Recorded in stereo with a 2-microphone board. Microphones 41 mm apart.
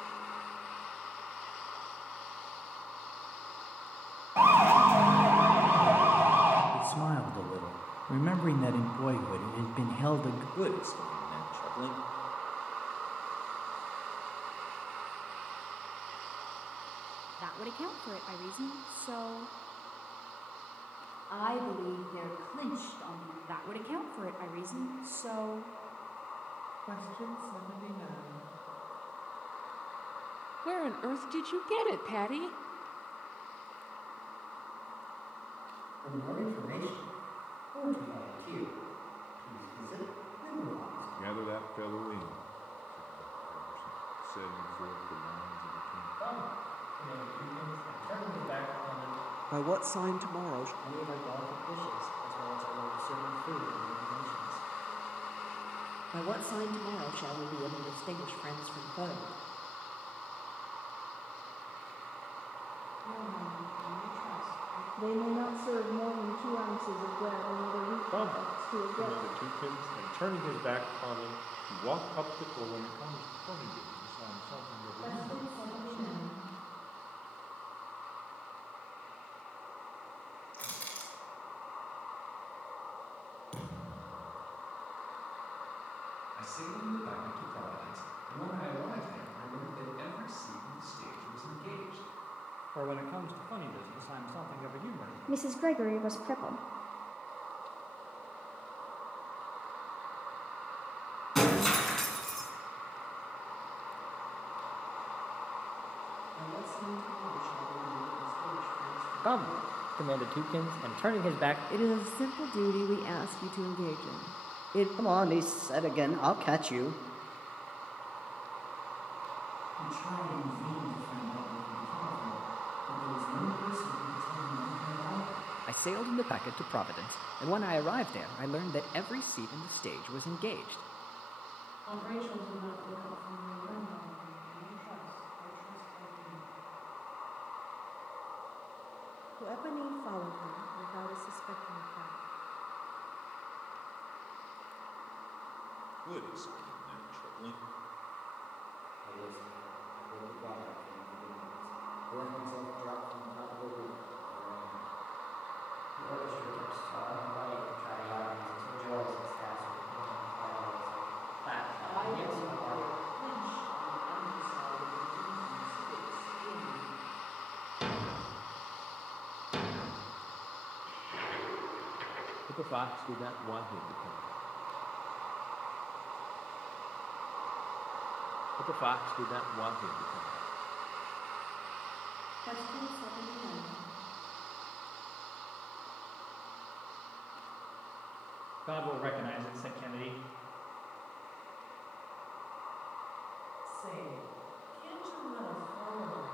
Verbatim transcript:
He smiled a little, remembering that in boyhood it had been held a good exclaimed Ned, chuckling. That would account for it, I reasoned. So I believe they're clinched on him. That would account for it, I reasoned. So question seventy-nine. Where on earth did you get it, Patty? For more information, or to volunteer, please visit LibriVox. Gather that fellow in, setting forth the lines of the king. Oh, you know, you can turn me back on it. By what sign tomorrow? Any of our delicate dishes, as well as our way of serving food and illuminations. By what sign tomorrow shall we be able to distinguish friends from foe? They may not serve more than two ounces of bread and other wheat products to a guest. The two kids, and turning his back upon them, he walked up the column. I sailed in the back to Providence, and when I arrived there, I learned that every seat in the stage was engaged. For when it comes to funny business, I'm something of a humorist. Missus Gregory was crippled. Come, commanded Tukins, and turning his back. It is a simple duty we ask you to engage in. It, Come on, he said again. I'll catch you. We tried in vain to find out what we called, but there was no person who could tell me anything about it. I sailed in the packet to Providence, and when I arrived there, I learned that every seat in the stage was engaged. Oh, Rachel did not look up from her window. You trust. I trust Eponine. Eponine followed her without a suspecting the fact. Good, exclaimed Ned, chuckling. I was a little wild in the beginnings, throwing myself dropped from the top of the roof. The orchestra kept strong and light to try out these joys and stats with the fireworks like that. I was a part of clinch on the underside of the Indian sticks in. But the fox did not want him to come. But the fox did not want him to come. Question seventy-nine. God will recognize it, said Kennedy. Say, can't you let us follow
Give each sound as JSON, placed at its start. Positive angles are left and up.
{"t": 4.4, "sound": "a siren", "side_deg": -85, "distance_m": 3.0}
{"t": 6.7, "sound": "a man speaking", "side_deg": 50, "distance_m": 0.9}
{"t": 10.6, "sound": "a man speaking", "side_deg": 70, "distance_m": 1.4}
{"t": 17.4, "sound": "a woman speaking", "side_deg": -40, "distance_m": 0.6}
{"t": 21.3, "sound": "a woman speaking", "side_deg": 75, "distance_m": 2.0}
{"t": 23.4, "sound": "a woman speaking", "side_deg": -55, "distance_m": 1.3}
{"t": 26.9, "sound": "a woman speaking", "side_deg": 40, "distance_m": 2.5}
{"t": 30.6, "sound": "a woman speaking", "side_deg": 10, "distance_m": 0.6}
{"t": 36.0, "sound": "a man speaking", "side_deg": -55, "distance_m": 6.5}
{"t": 41.2, "sound": "a man speaking", "side_deg": 75, "distance_m": 0.8}
{"t": 46.2, "sound": "a man speaking", "side_deg": 30, "distance_m": 6.5}
{"t": 49.5, "sound": "a woman speaking", "side_deg": -70, "distance_m": 0.5}
{"t": 50.8, "sound": "a man speaking", "side_deg": 80, "distance_m": 2.0}
{"t": 56.1, "sound": "a woman speaking", "side_deg": 35, "distance_m": 1.6}
{"t": 63.0, "sound": "a woman speaking", "side_deg": -15, "distance_m": 4.0}
{"t": 65.0, "sound": "a woman speaking", "side_deg": -65, "distance_m": 1.6}
{"t": 68.1, "sound": "a man speaking", "side_deg": -25, "distance_m": 1.2}
{"t": 72.5, "sound": "a man speaking", "side_deg": -80, "distance_m": 1.8}
{"t": 75.0, "sound": "a woman speaking", "side_deg": 45, "distance_m": 5.0}
{"t": 80.5, "sound": "crushing", "side_deg": 35, "distance_m": 4.0}
{"t": 83.5, "sound": "a thud", "side_deg": 20, "distance_m": 5.5}
{"t": 86.3, "sound": "a man speaking", "side_deg": 5, "distance_m": 9.0}
{"t": 92.8, "sound": "a man speaking", "side_deg": -70, "distance_m": 1.6}
{"t": 95.3, "sound": "a woman speaking", "side_deg": -20, "distance_m": 0.6}
{"t": 101.3, "sound": "breaking glass", "side_deg": 5, "distance_m": 3.5}
{"t": 106.3, "sound": "a woman speaking", "side_deg": -10, "distance_m": 9.0}
{"t": 109.2, "sound": "a man speaking", "side_deg": -30, "distance_m": 0.6}
{"t": 111.7, "sound": "a woman speaking", "side_deg": 55, "distance_m": 0.5}
{"t": 115.0, "sound": "a man speaking", "side_deg": -25, "distance_m": 0.8}
{"t": 119.8, "sound": "a man speaking", "side_deg": -10, "distance_m": 9.5}
{"t": 125.7, "sound": "a man speaking", "side_deg": 45, "distance_m": 0.5}
{"t": 131.9, "sound": "a woman speaking", "side_deg": -10, "distance_m": 7.5}
{"t": 133.6, "sound": "a woman speaking", "side_deg": 40, "distance_m": 6.0}
{"t": 139.4, "sound": "a woman speaking", "side_deg": 75, "distance_m": 1.3}
{"t": 146.1, "sound": "a man speaking", "side_deg": 0, "distance_m": 2.5}
{"t": 149.0, "sound": "a man speaking", "side_deg": -65, "distance_m": 6.0}
{"t": 156.0, "sound": "a man speaking", "side_deg": -5, "distance_m": 8.0}
{"t": 161.8, "sound": "a woman speaking", "side_deg": -50, "distance_m": 5.5}
{"t": 167.8, "sound": "a thud", "side_deg": -15, "distance_m": 0.8}
{"t": 170.9, "sound": "a toilet flushing", "side_deg": -30, "distance_m": 4.0}
{"t": 172.5, "sound": "a man speaking", "side_deg": -5, "distance_m": 0.8}
{"t": 178.6, "sound": "a man speaking", "side_deg": 30, "distance_m": 0.9}
{"t": 182.5, "sound": "a woman speaking", "side_deg": -40, "distance_m": 3.0}
{"t": 188.7, "sound": "a man speaking", "side_deg": -15, "distance_m": 1.6}
{"t": 193.7, "sound": "a woman speaking", "side_deg": -10, "distance_m": 9.0}